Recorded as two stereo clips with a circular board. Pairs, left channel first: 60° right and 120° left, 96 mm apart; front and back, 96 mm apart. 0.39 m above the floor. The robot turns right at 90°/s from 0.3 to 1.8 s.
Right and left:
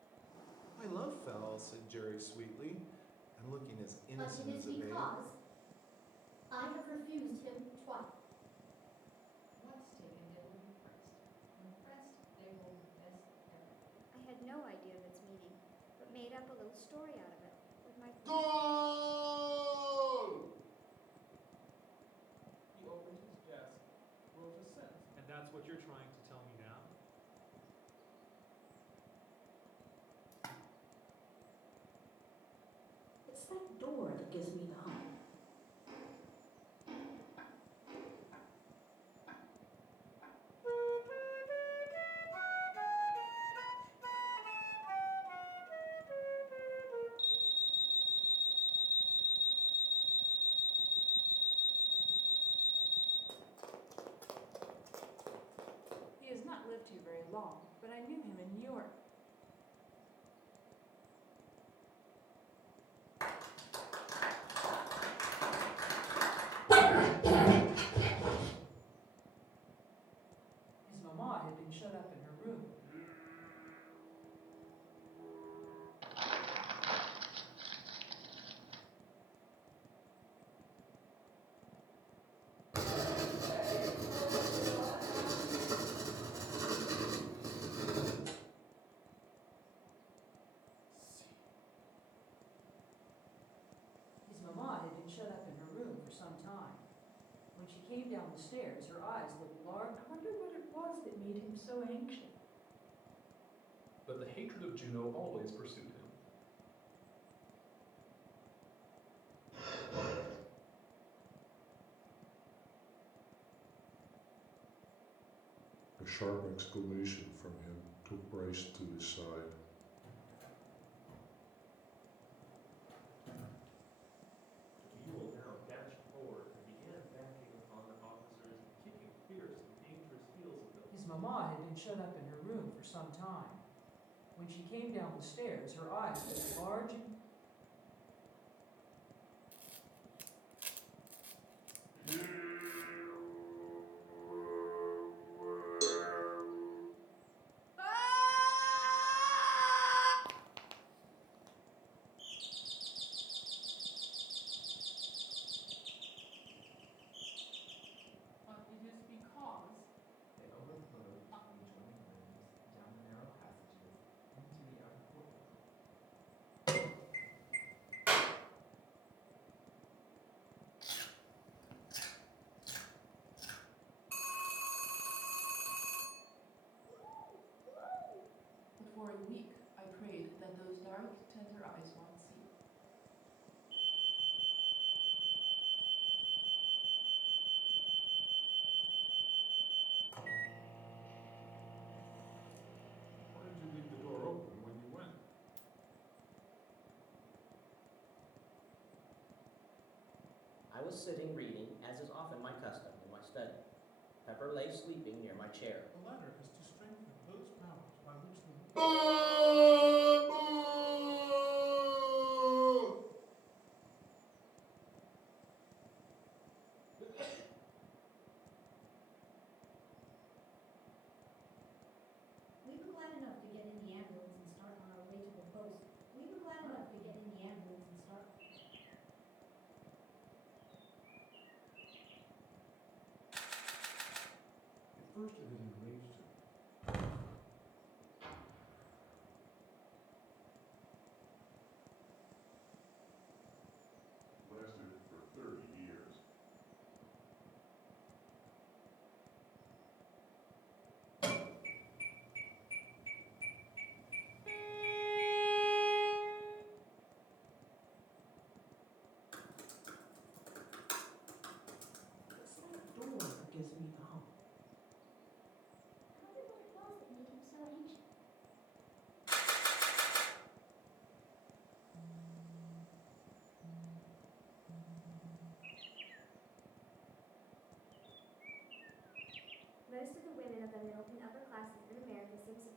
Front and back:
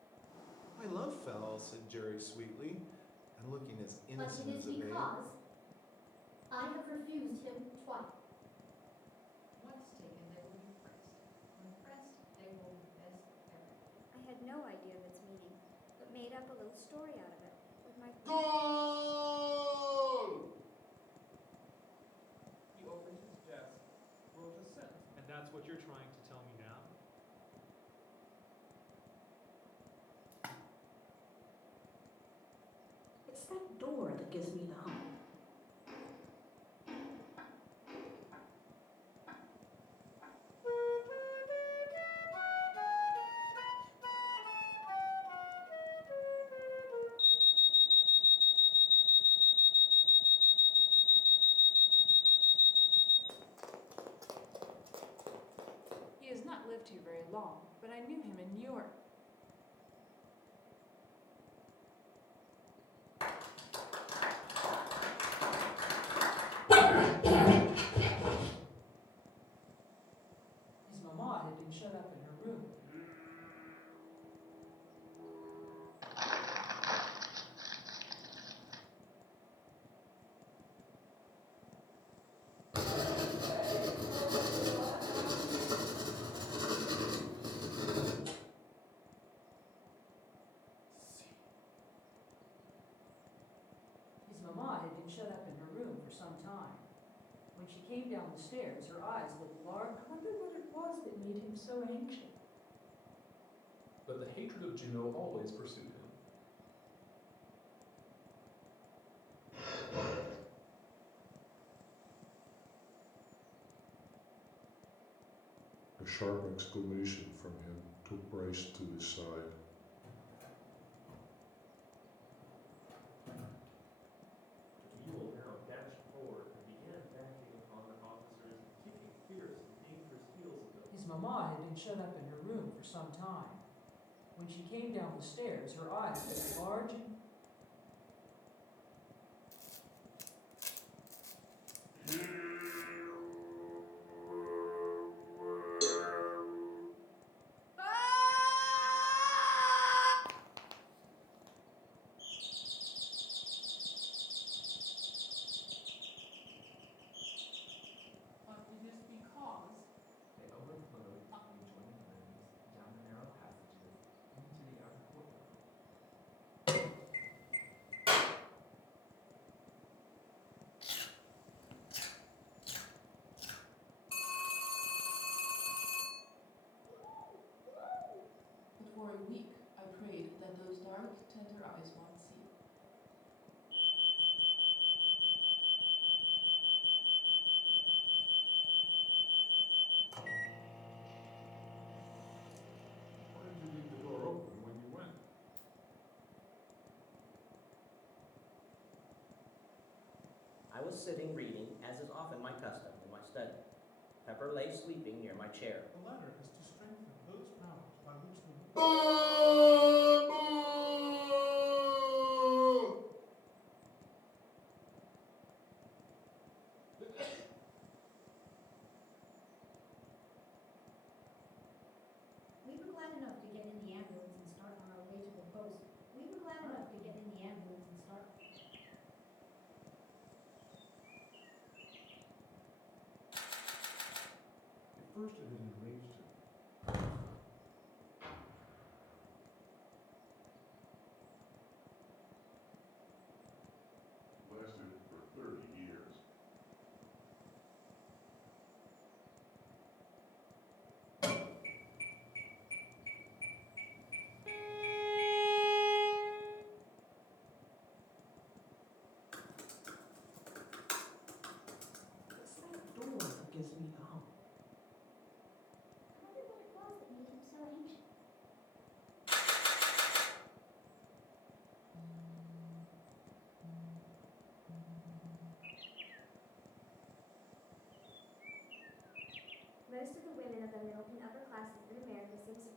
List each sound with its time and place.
0.8 s a man speaking: 130° right, 0.8 m; by 5.2 s 35° right, 0.8 m
4.2 s a woman speaking: 150° left, 2 m
9.6 s a woman speaking: 80° right, 4 m
14.1 s a woman speaking: 10° right, 0.8 m
18.2 s a shout: 135° left, 1.5 m
22.8 s a woman speaking: 105° left, 2.5 m
25.1 s a man speaking: 135° left, 0.9 m
30.3 s a splash: 110° right, 0.8 m
33.3 s a woman speaking: 80° right, 3.5 m
34.9 s ticking: 90° left, 1.7 m
37.4 s ticking: 70° right, 3.5 m
40.6 s a flute: 10° right, 0.8 m
47.2 s an alarm: 35° right, 0.7 m
53.3 s running footsteps: 80° right, 1.3 m; by 56.1 s 150° left, 1.9 m
56.2 s a woman speaking: 85° right, 1.0 m
63.2 s a clap: 15° right, 3.5 m
66.7 s a dog barking: 25° right, 3 m
70.9 s a woman speaking: 5° left, 1.9 m
72.7 s singing: 155° left, 4 m
76.0 s crumpling: 130° left, 0.6 m
82.7 s writing: 160° left, 1.3 m
88.2 s tearing paper: 170° left, 2.5 m
90.9 s whispering: 115° left, 2.5 m
94.3 s a woman speaking: 55° right, 1.6 m
100.0 s a woman speaking: 5° left, 1.5 m
104.1 s a man speaking: 10° left, 1.6 m
109.5 s breathing: 110° left, 4 m
116.0 s a man speaking: 30° right, 1.1 m
120.0 s a drawer: 70° right, 2.5 m
124.8 s a man speaking: 145° right, 2.5 m
130.9 s a woman speaking: 20° right, 1.5 m
136.0 s a zipper: 130° left, 0.9 m
139.5 s a camera shutter: 50° left, 0.6 m
141.9 s singing: 90° right, 2 m
145.8 s a cowbell: 175° left, 1.0 m
147.8 s a shout: 35° right, 0.9 m
150.2 s footsteps: 120° left, 0.5 m; by 151.6 s 165° left, 1.2 m
152.2 s a doorbell: 150° right, 1.6 m
158.5 s a woman speaking: 125° right, 2.5 m
160.4 s a man speaking: 65° right, 3.5 m
166.7 s an alarm: 20° right, 1.1 m
168.1 s a clap: 170° right, 3 m
170.8 s chewing: 15° right, 0.6 m
174.1 s a phone ringing: 10° left, 2 m
176.9 s a bird: 5° right, 0.7 m
178.8 s a woman speaking: 5° left, 2.5 m
183.7 s an alarm: 40° right, 3 m
190.1 s a microwave: 95° right, 0.6 m
193.3 s a man speaking: 135° right, 1.6 m
195.6 s a ringtone: 25° left, 1.5 m
200.7 s a man speaking: 55° right, 1.1 m
205.9 s a man speaking: 35° right, 1.6 m
208.8 s a scream: 40° left, 2.0 m
210.3 s a scream: 125° left, 1.7 m
217.0 s a sneeze: 150° left, 4 m
222.6 s a woman speaking: 135° left, 4 m
226.1 s a woman speaking: 115° left, 4 m
228.4 s a bird: 115° left, 4.5 m
233.3 s a camera shutter: 25° left, 1.3 m
235.0 s a man speaking: 120° right, 1.5 m
236.8 s a door slam: 140° right, 1.1 m
238.2 s an explosion: 115° left, 4 m
244.4 s a man speaking: 165° left, 4 m
251.2 s an alarm: 45° right, 3 m
254.5 s a violin: 120° right, 0.7 m
259.3 s typing on a keyboard: 80° right, 1.8 m
262.4 s a woman speaking: 130° left, 3.5 m
266.1 s a woman speaking: 35° right, 2.5 m
269.3 s a camera shutter: 25° right, 3 m
271.8 s a phone buzzing: 130° left, 1.8 m
275.6 s a bird: 125° right, 0.6 m
279.9 s a woman speaking: 160° left, 1.0 m